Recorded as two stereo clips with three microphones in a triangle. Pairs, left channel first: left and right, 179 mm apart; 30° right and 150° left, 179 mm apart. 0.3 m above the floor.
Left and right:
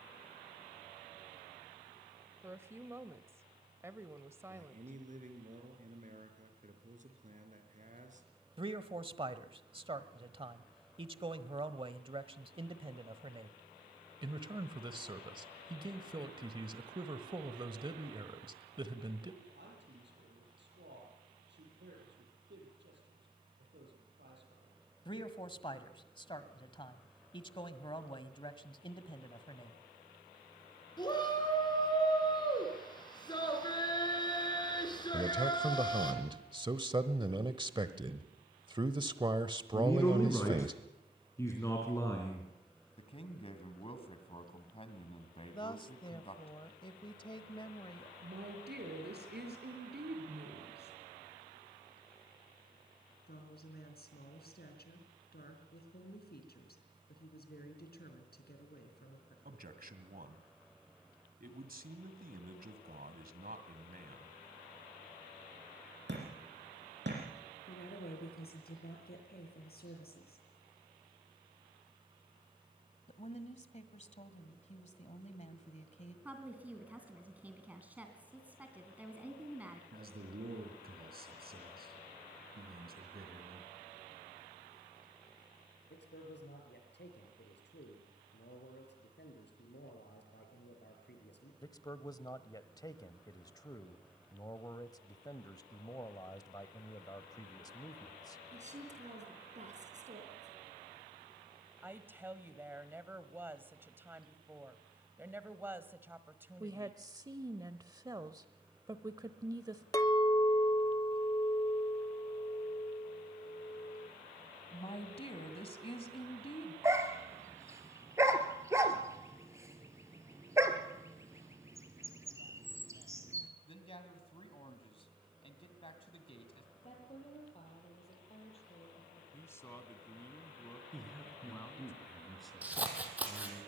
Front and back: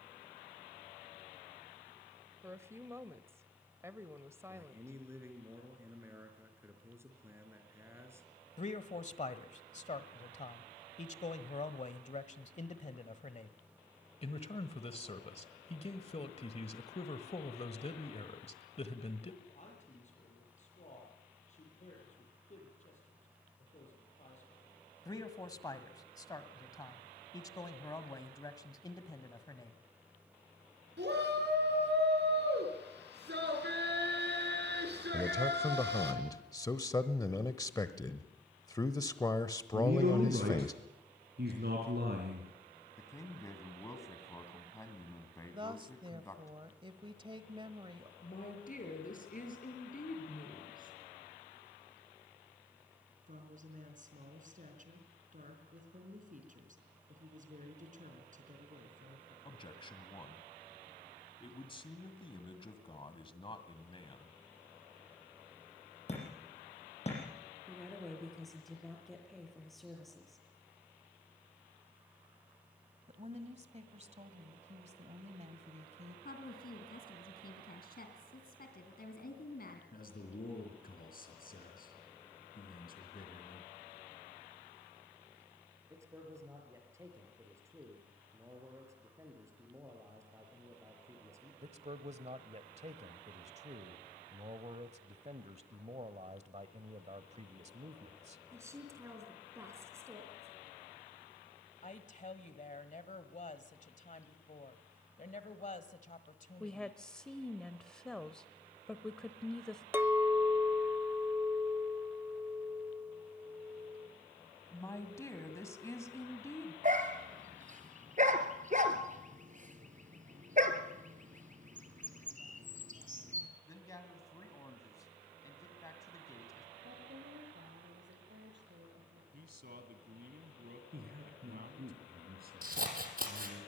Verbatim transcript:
For a few moments, everyone was silent. Any living mortal in America could oppose a plan that has... Three or four spiders start at a time, each going her own way in directions independent of her name. In return for this service, he gave Philoctetes a quiver full of those deadly arrows that had been dipped. Three or four spiders start at a time, each going her own way in directions independent of her name. An attack from behind, so sudden and unexpected, threw the squire sprawling on his right. face. He's not lying. The king gave him Wilfred for a companion and bade Thus, therefore, if we take memory... My dear, this is indeed news. Thor was a man small of stature, dark with homely features, but he was very determined to get away from the crowd. Objection one. It would seem that the image of God is not in man. He ran away because he did not get paid for his services. But when the newspapers told him that he was the only man for the occasion... Probably few of the customers who came to cash checks suspected that there was anything the matter. As the world calls success, he answered bitterly. Vicksburg was not yet taken, it is true, nor were its defenders demoralized by any of our previous... Vicksburg was not yet taken, it is true, nor were its defenders demoralized by any of our previous movements. And she tells the best stories. I tell you, there never was such a time before. There never was such opportunity. We had seen and felt, but we could neither... My dear, this is indeed... Then gather three oranges and get back to the gate. But in the meanwhile, there was a carriage there. He saw the gleaming brook. He had no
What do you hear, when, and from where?
2.4 s a woman speaking: 150° right, 1.0 m
4.5 s a man speaking: 135° right, 3.5 m
8.6 s a man speaking: 45° right, 1.2 m
14.2 s a man speaking: 50° right, 1.4 m
19.4 s a man speaking: 80° right, 8.5 m
25.1 s a man speaking: 35° left, 1.5 m
31.0 s a shout: 155° left, 4.5 m
35.1 s a man speaking: 75° right, 1.0 m
39.7 s a man speaking: 165° left, 3 m
43.0 s a man speaking: 40° left, 2.5 m
45.5 s a woman speaking: 120° left, 1.2 m
48.2 s a woman speaking: 70° right, 6 m
53.3 s a woman speaking: 110° left, 4.5 m
59.5 s a man speaking: 85° right, 2 m
66.1 s hammering: 85° right, 7.5 m
67.7 s a woman speaking: 60° left, 7 m
73.1 s a woman speaking: 120° left, 1.7 m
76.2 s a woman speaking: 10° right, 2.5 m
79.9 s a man speaking: 65° right, 3.5 m
85.9 s a man speaking: 75° left, 5 m
91.6 s a man speaking: 145° left, 1.1 m
98.5 s a woman speaking: 135° right, 4.5 m
101.8 s a woman speaking: 15° right, 1.4 m
106.6 s a woman speaking: 110° right, 0.9 m
109.9 s a clink: 105° left, 0.6 m
114.7 s a woman speaking: 40° left, 2.5 m
116.8 s a dog barking: 165° right, 1.7 m
123.7 s a man speaking: 40° left, 2.5 m
126.8 s a woman speaking: 145° left, 7 m
129.3 s a man speaking: 165° left, 1.8 m
130.9 s a man speaking: straight behind, 4.5 m
132.6 s scissors: 170° right, 3 m